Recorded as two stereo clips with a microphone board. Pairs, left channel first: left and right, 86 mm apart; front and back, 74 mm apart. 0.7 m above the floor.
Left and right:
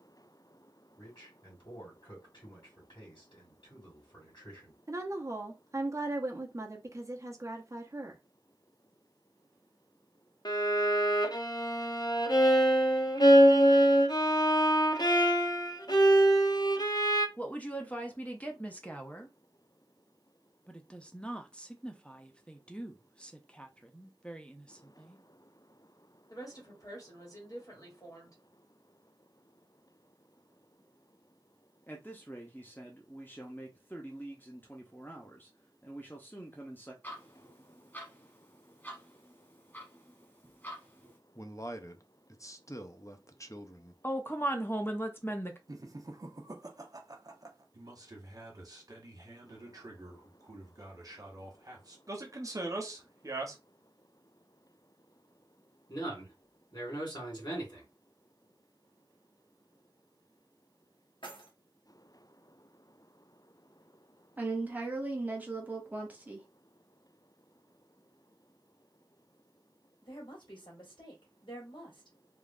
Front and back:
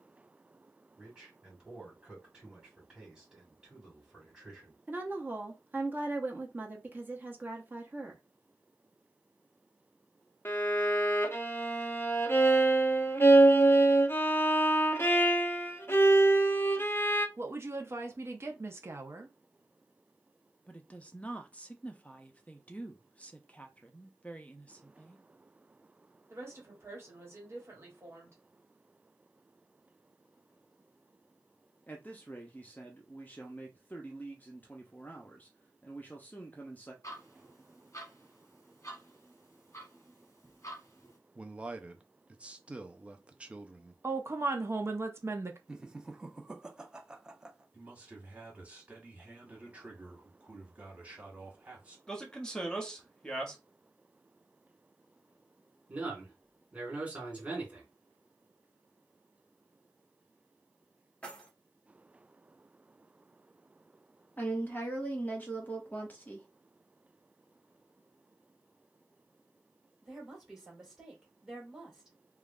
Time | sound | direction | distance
1.0 | a man speaking | 100° left | 2.5 m
4.9 | a woman speaking | 125° right | 0.9 m
10.4 | a violin | 55° left | 0.5 m
17.4 | a woman speaking | 155° left | 0.6 m
20.7 | a woman speaking | 35° left | 0.6 m
26.3 | a woman speaking | 130° left | 1.5 m
31.9 | a man speaking | 45° left | 0.7 m
37.0 | ticking | 35° left | 1.3 m
41.4 | a man speaking | 115° left | 0.6 m
44.0 | a woman speaking | 145° left | 0.7 m
45.7 | laughter | 105° right | 0.7 m
47.7 | a man speaking | 115° right | 1.4 m
52.1 | a man speaking | 75° right | 1.1 m
55.9 | a man speaking | 110° left | 2.5 m
61.2 | keys jangling | 75° left | 1.0 m
64.4 | a woman speaking | 40° right | 1.1 m
70.0 | a woman speaking | 100° left | 2 m